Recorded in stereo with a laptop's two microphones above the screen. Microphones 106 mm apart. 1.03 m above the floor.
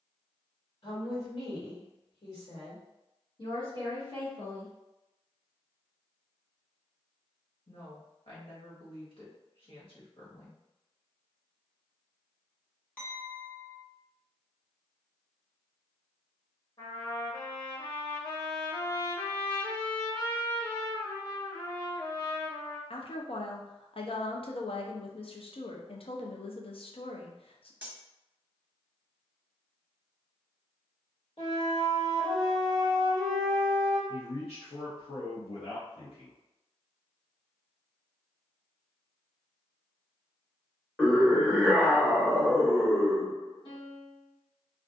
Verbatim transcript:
"Come with me," he said. Yours very faithfully. "No, I never believed it," she answered firmly. After a while, I got on to the wagon with Mister Stewart and told him Elizabeth's story. He reached for a probe without thinking.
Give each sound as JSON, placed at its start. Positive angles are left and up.
{"t": 0.8, "sound": "a woman speaking", "side_deg": 55, "distance_m": 1.7}
{"t": 3.4, "sound": "a woman speaking", "side_deg": 55, "distance_m": 1.8}
{"t": 7.7, "sound": "a woman speaking", "side_deg": 55, "distance_m": 1.0}
{"t": 13.0, "sound": "a clink", "side_deg": 15, "distance_m": 1.2}
{"t": 16.8, "sound": "a trumpet", "side_deg": 45, "distance_m": 1.1}
{"t": 22.9, "sound": "a woman speaking", "side_deg": 60, "distance_m": 0.5}
{"t": 27.8, "sound": "cutlery clinking", "side_deg": -15, "distance_m": 1.4}
{"t": 31.4, "sound": "a flute", "side_deg": 55, "distance_m": 1.6}
{"t": 34.1, "sound": "a man speaking", "side_deg": 75, "distance_m": 0.9}
{"t": 41.0, "sound": "a scream", "side_deg": 5, "distance_m": 1.2}
{"t": 43.6, "sound": "a piano", "side_deg": 55, "distance_m": 1.4}